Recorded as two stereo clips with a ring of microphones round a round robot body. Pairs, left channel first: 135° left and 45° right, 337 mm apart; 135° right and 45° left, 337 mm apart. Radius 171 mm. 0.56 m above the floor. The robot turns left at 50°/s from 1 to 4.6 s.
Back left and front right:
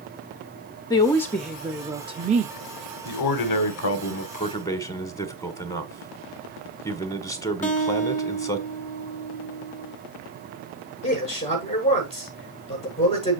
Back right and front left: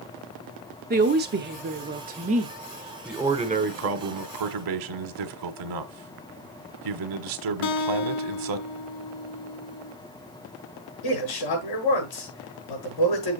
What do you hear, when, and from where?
0.9 s a woman speaking: 70° left, 0.7 m; by 2.5 s 10° right, 0.7 m
3.0 s a man speaking: 135° left, 1.4 m; by 8.6 s 55° left, 1.4 m
7.6 s a guitar: 155° right, 1.1 m
11.0 s a man speaking: 155° right, 7 m